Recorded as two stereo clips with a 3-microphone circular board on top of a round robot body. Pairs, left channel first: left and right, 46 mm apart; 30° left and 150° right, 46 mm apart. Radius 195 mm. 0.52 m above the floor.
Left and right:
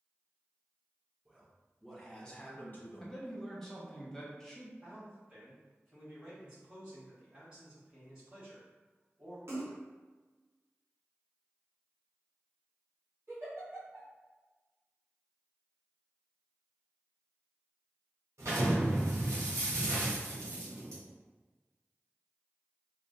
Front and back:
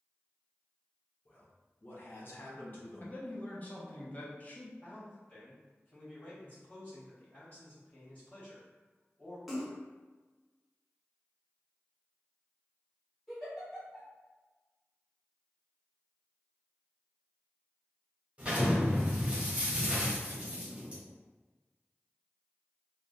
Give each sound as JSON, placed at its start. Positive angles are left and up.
{"t": 1.2, "sound": "a man speaking", "azimuth_deg": -20, "distance_m": 1.8}
{"t": 3.0, "sound": "a man speaking", "azimuth_deg": 15, "distance_m": 1.2}
{"t": 4.8, "sound": "a man speaking", "azimuth_deg": -25, "distance_m": 1.8}
{"t": 9.5, "sound": "a splash", "azimuth_deg": -60, "distance_m": 0.8}
{"t": 13.3, "sound": "a giggle", "azimuth_deg": -55, "distance_m": 1.4}
{"t": 18.4, "sound": "an explosion", "azimuth_deg": -85, "distance_m": 1.5}